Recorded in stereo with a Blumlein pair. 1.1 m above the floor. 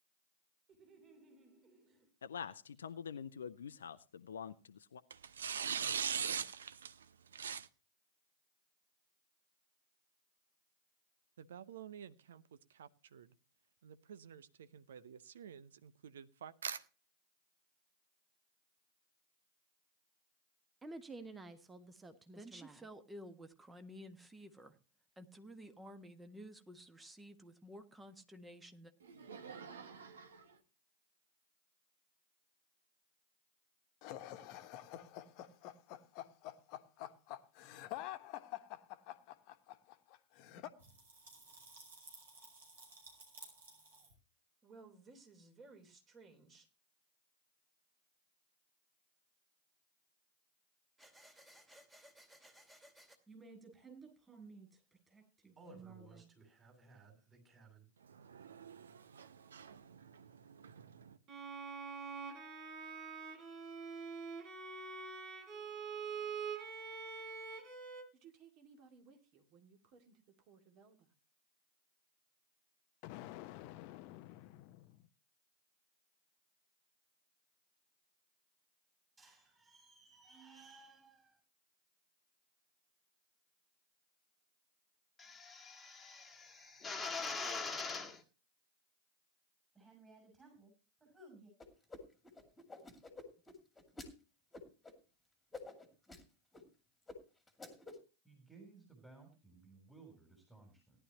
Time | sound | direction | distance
0.7 | laughter | 30° right | 3.5 m
2.2 | a man speaking | 65° left | 0.6 m
5.1 | tearing paper | 65° right | 0.6 m
11.4 | a woman speaking | 65° right | 0.8 m
16.6 | a camera shutter | 65° right | 0.6 m
20.8 | a woman speaking | 15° right | 1.1 m
22.4 | a woman speaking | 10° right | 1.4 m
29.0 | laughter | 65° right | 1.7 m
34.0 | laughter | 45° left | 1.3 m
40.8 | a pop | 60° right | 5.5 m
44.6 | a woman speaking | 25° right | 4 m
51.0 | breathing | 10° right | 2.5 m
53.3 | a woman speaking | 15° right | 7.5 m
55.6 | a man speaking | 25° right | 7.5 m
58.0 | a sliding door | 65° right | 0.7 m
61.3 | a violin | 35° right | 3.5 m
68.1 | a woman speaking | 40° right | 2.5 m
73.0 | an explosion | 45° left | 0.6 m
79.2 | a squeak | 15° right | 6.5 m
85.2 | a drill | 15° left | 1.7 m
89.8 | a woman speaking | 15° right | 6.5 m
91.6 | a whoosh | 10° left | 2.5 m
98.2 | a man speaking | 5° right | 3.5 m